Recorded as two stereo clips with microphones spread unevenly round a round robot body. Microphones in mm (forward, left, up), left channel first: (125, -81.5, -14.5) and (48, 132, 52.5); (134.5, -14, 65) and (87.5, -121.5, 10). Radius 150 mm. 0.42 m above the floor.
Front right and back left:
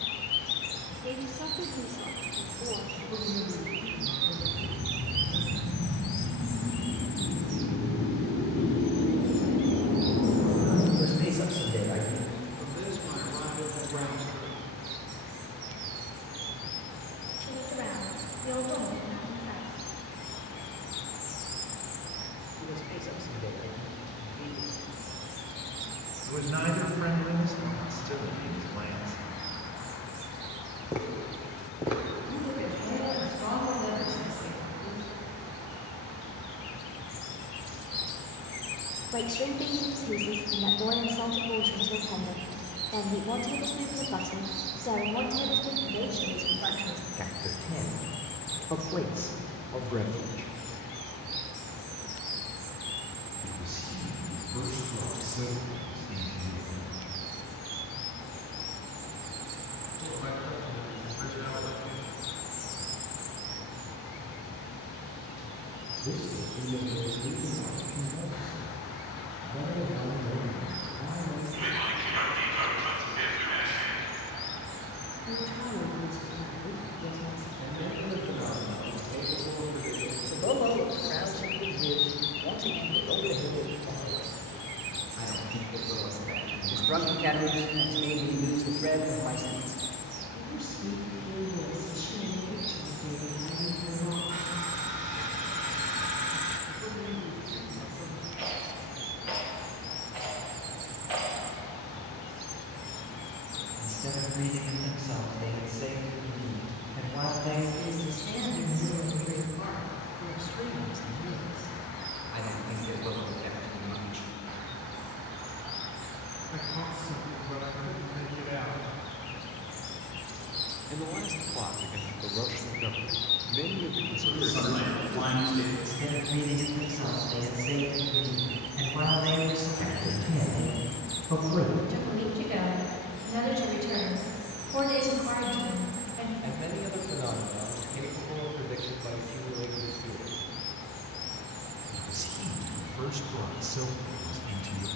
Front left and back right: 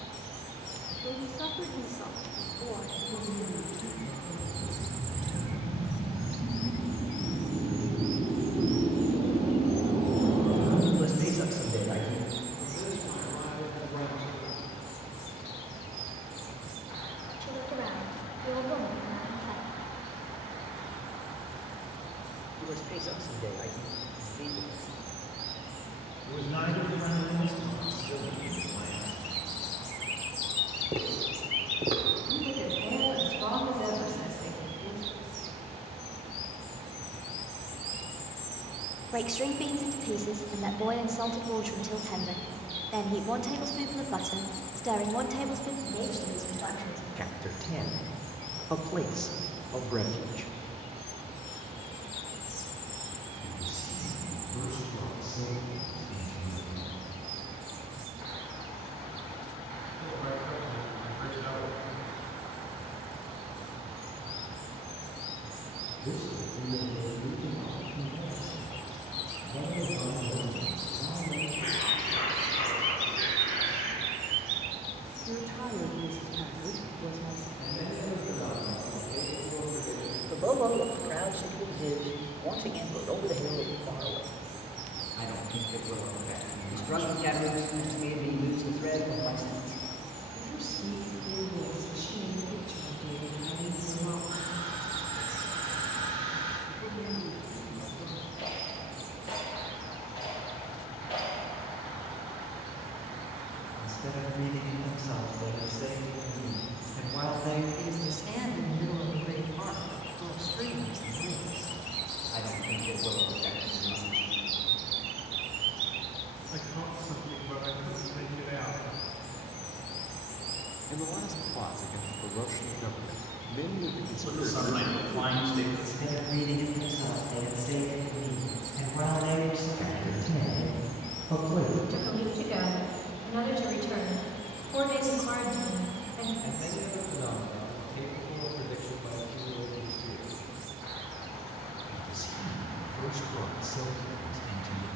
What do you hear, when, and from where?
1.0 s a woman speaking: 175° left, 0.7 m
3.0 s a man speaking: 120° left, 2.5 m
4.4 s a whoosh: 85° right, 2 m
10.9 s a man speaking: 150° right, 2.5 m
12.6 s a man speaking: 90° left, 4 m
17.4 s a woman speaking: 110° right, 1.5 m
22.6 s a man speaking: 60° right, 1.5 m
26.3 s a man speaking: 105° left, 2.5 m
30.9 s tapping: 160° right, 0.7 m
32.3 s a woman speaking: 115° right, 4 m
39.1 s a woman speaking: 80° right, 1.2 m
45.8 s a woman speaking: 145° left, 1.3 m
47.2 s a man speaking: 80° right, 1.1 m
53.4 s a man speaking: 85° left, 3 m
60.0 s a man speaking: 90° right, 3.5 m
66.0 s a man speaking: 175° right, 2 m
71.5 s whispering: 95° left, 4.5 m
75.3 s a woman speaking: 95° right, 1.2 m
77.6 s a man speaking: 115° left, 2.0 m
80.3 s a man speaking: 60° right, 1.7 m
85.2 s a man speaking: 80° right, 3.5 m
86.7 s a man speaking: 60° left, 1.8 m
90.3 s a woman speaking: 165° right, 3.5 m
94.3 s crushing: 165° left, 0.5 m
96.7 s a man speaking: 140° left, 3 m
98.4 s a rattle: 120° left, 3 m
103.8 s a man speaking: 175° right, 2.5 m
107.8 s a woman speaking: 50° right, 1.8 m
112.3 s a man speaking: 140° left, 2.5 m
116.5 s a man speaking: 170° right, 3 m
120.9 s a man speaking: 20° right, 1.1 m
124.2 s a man speaking: 145° right, 4.5 m
125.8 s a man speaking: 70° left, 3.5 m
129.8 s a man speaking: 150° left, 2.5 m
131.8 s a woman speaking: 175° left, 2.5 m
136.4 s a man speaking: 45° left, 2 m
141.9 s a man speaking: 135° left, 1.4 m